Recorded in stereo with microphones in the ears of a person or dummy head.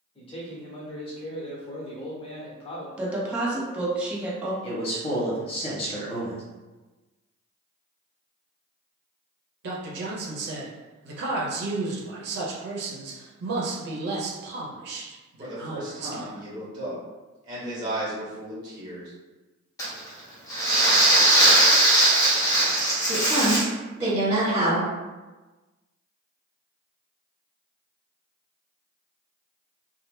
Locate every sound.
0.1 s a man speaking: 35° left (ahead or behind), 0.8 m
3.0 s a woman speaking: 10° right (ahead or behind), 0.8 m
4.6 s a man speaking: 30° left (ahead or behind), 1.3 m
9.6 s a man speaking: 70° right (ahead or behind), 0.7 m
15.4 s a man speaking: 30° right (ahead or behind), 1.1 m
19.8 s crumpling: 20° left (ahead or behind), 1.1 m
23.1 s a woman speaking: 30° right (ahead or behind), 1.6 m